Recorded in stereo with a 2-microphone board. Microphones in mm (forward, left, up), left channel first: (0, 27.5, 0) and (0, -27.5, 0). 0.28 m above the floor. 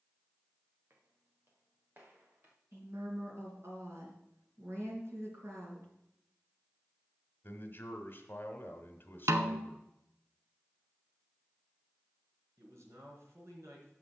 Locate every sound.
0.9 s footsteps: 55° right (ahead or behind), 2.5 m; by 2.5 s 40° right (ahead or behind), 3 m
2.7 s a woman speaking: 60° right (ahead or behind), 3.5 m
7.4 s a man speaking: 45° left (ahead or behind), 1.5 m
9.3 s a snare drum: 75° right (ahead or behind), 0.7 m
12.6 s a man speaking: 70° right (ahead or behind), 3.5 m